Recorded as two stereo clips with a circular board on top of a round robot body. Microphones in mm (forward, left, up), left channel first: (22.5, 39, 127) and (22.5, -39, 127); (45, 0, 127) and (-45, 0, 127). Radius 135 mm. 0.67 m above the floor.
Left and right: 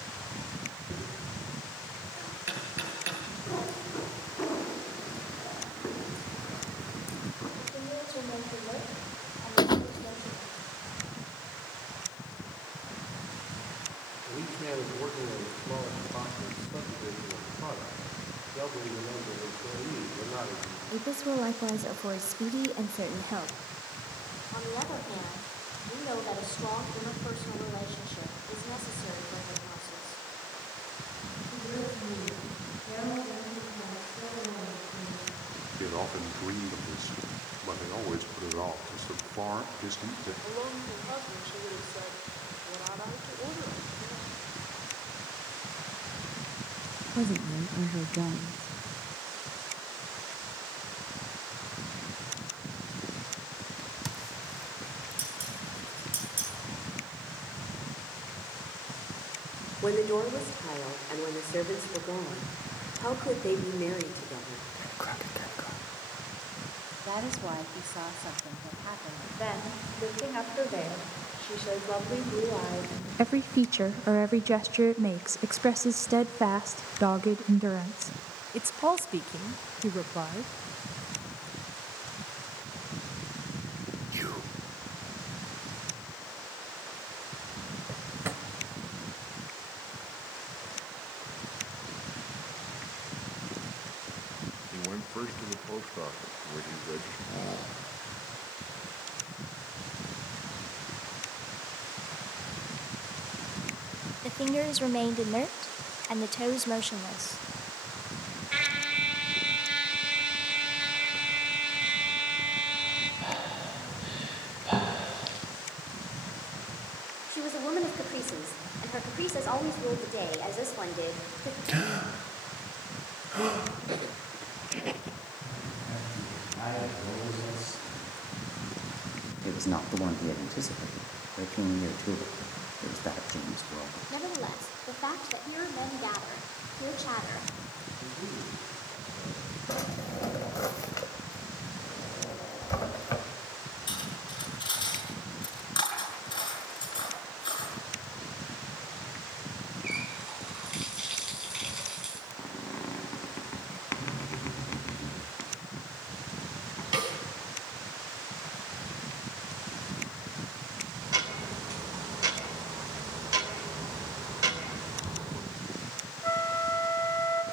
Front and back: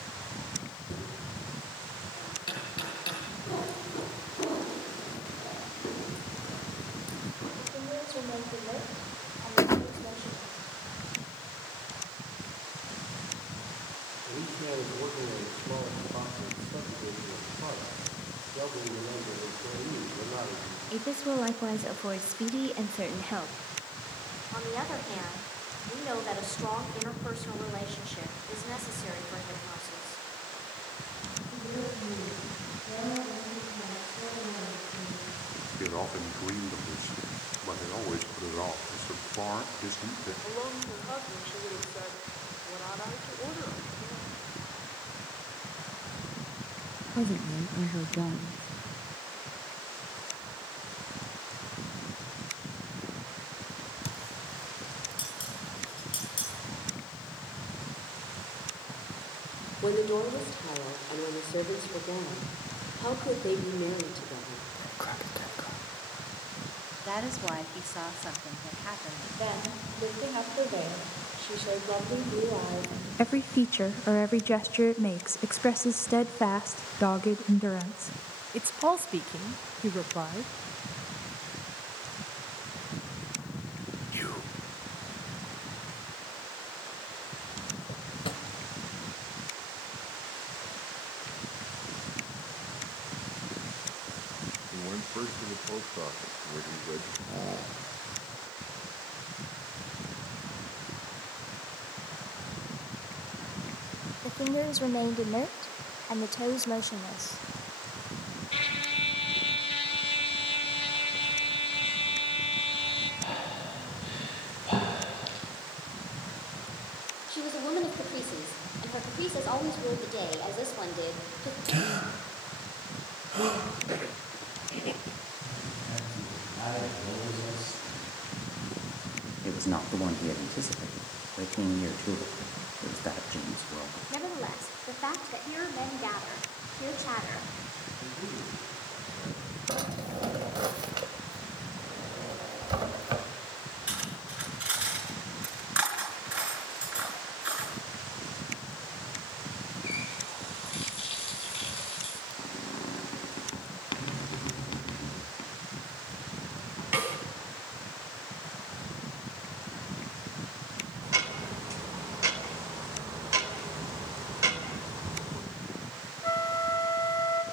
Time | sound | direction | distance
0.9 | knocking | 30° right | 10 m
3.5 | a cat meowing | 35° left | 3.5 m
7.6 | a woman speaking | 120° left | 4 m
9.6 | a thud | 60° left | 0.6 m
14.3 | a man speaking | 170° right | 3.5 m
20.9 | a woman speaking | 105° right | 1.6 m
24.5 | a woman speaking | 85° left | 3 m
31.5 | a woman speaking | 35° left | 9 m
35.8 | a man speaking | 60° right | 2 m
40.4 | a woman speaking | 75° right | 2.5 m
47.1 | a woman speaking | 55° right | 0.8 m
53.8 | a crack | straight ahead | 2 m
55.2 | dishes clattering | 25° right | 8.5 m
59.8 | a woman speaking | 30° left | 2.5 m
64.8 | whispering | 45° left | 1.3 m
67.0 | a woman speaking | 100° right | 1.6 m
69.4 | a woman speaking | 165° left | 3 m
73.2 | a woman speaking | 55° right | 0.6 m
78.5 | a woman speaking | 125° right | 0.6 m
84.1 | whispering | 55° right | 0.6 m
87.9 | a drawer | 30° right | 1.1 m
94.7 | a man speaking | 175° right | 1.3 m
97.3 | a squeak | 120° left | 3.5 m
104.2 | a woman speaking | 5° left | 0.6 m
108.5 | a trumpet | 10° right | 3 m
113.2 | breathing | 5° right | 8.5 m
117.3 | a woman speaking | 35° left | 3 m
121.7 | a gasp | 165° right | 3.5 m
123.9 | footsteps | 135° right | 0.7 m
125.4 | a man speaking | 40° left | 6.5 m
129.4 | a man speaking | 55° left | 1.9 m
134.1 | a woman speaking | 55° left | 3 m
138.0 | a man speaking | 80° right | 4 m
139.7 | a drawer | 140° left | 1.5 m
143.9 | cutlery clinking | 100° left | 6.5 m
149.8 | a running tap | 5° right | 5 m
152.3 | a squeak | 35° left | 1.3 m
156.9 | a snare drum | 115° right | 4 m
161.0 | ticking | 125° right | 4 m
166.2 | a flute | 45° left | 1.6 m